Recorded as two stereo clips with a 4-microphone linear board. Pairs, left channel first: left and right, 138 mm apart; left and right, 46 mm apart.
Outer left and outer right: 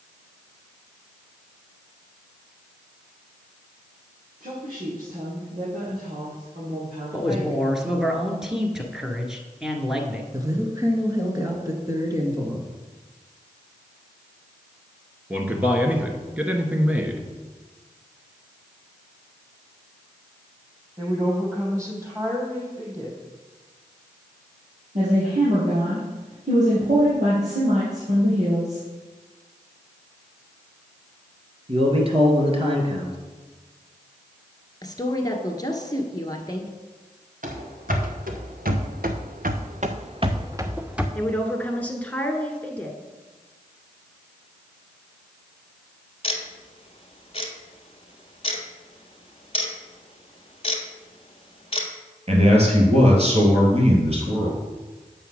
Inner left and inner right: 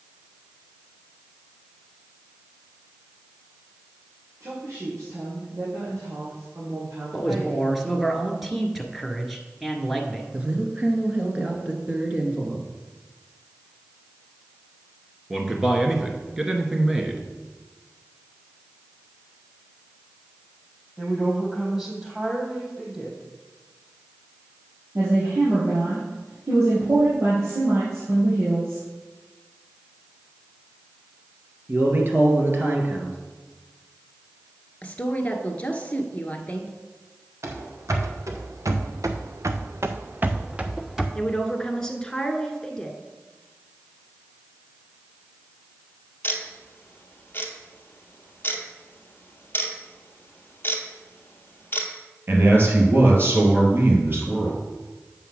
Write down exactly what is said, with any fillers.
What was more, some of our own team took courage and leg day. One could buy anything, get anything made. As a hammer god, he was imported by the Semites from the hills. You will be told when the time comes. A story that will just suit you, I think. They would overcome us entirely if they did. And as he was, so are we in this world.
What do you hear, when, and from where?
4.4 s a woman speaking: 75° right (ahead or behind), 4 m
7.1 s a man speaking: 5° right (ahead or behind), 1.3 m
10.3 s a woman speaking: 25° right (ahead or behind), 1.8 m
15.3 s a man speaking: 10° right (ahead or behind), 1.4 m
21.0 s a woman speaking: 20° right (ahead or behind), 3 m
24.9 s a woman speaking: 55° right (ahead or behind), 3 m
31.7 s a man speaking: 45° right (ahead or behind), 1.8 m
34.8 s a woman speaking: 25° left (ahead or behind), 1.3 m
37.4 s running footsteps: 70° right (ahead or behind), 2 m; by 41.0 s 5° right (ahead or behind), 1.1 m
41.1 s a woman speaking: 10° left (ahead or behind), 1.2 m
46.2 s ticking: 40° left (ahead or behind), 1.4 m
52.3 s a man speaking: 45° right (ahead or behind), 2.5 m